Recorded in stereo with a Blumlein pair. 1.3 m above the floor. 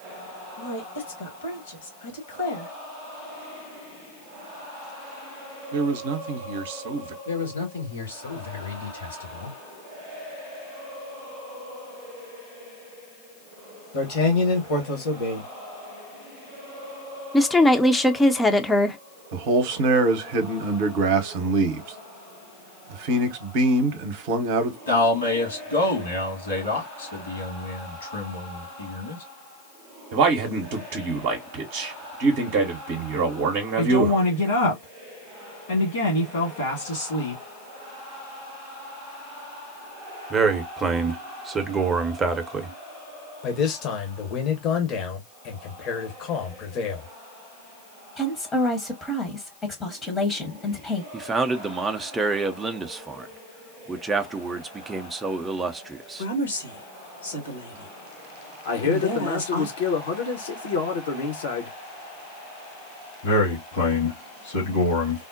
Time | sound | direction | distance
0.6 | a woman speaking | 65° left | 1.8 m
5.7 | a man speaking | 55° right | 0.6 m
7.2 | a man speaking | 70° left | 2.5 m
13.9 | a man speaking | 55° left | 1.3 m
17.3 | a woman speaking | 5° left | 0.6 m
19.3 | a man speaking | 50° right | 0.8 m
24.9 | a man speaking | 65° left | 2 m
30.1 | a man speaking | 45° right | 0.8 m
33.8 | a woman speaking | 60° left | 1.7 m
40.3 | a man speaking | 20° right | 0.8 m
43.4 | a man speaking | 35° left | 0.9 m
48.2 | a woman speaking | 20° left | 0.9 m
51.1 | a man speaking | 15° right | 0.5 m
56.2 | a woman speaking | 70° left | 1.5 m
58.6 | a man speaking | 60° left | 1.1 m
63.2 | a man speaking | 60° left | 1.5 m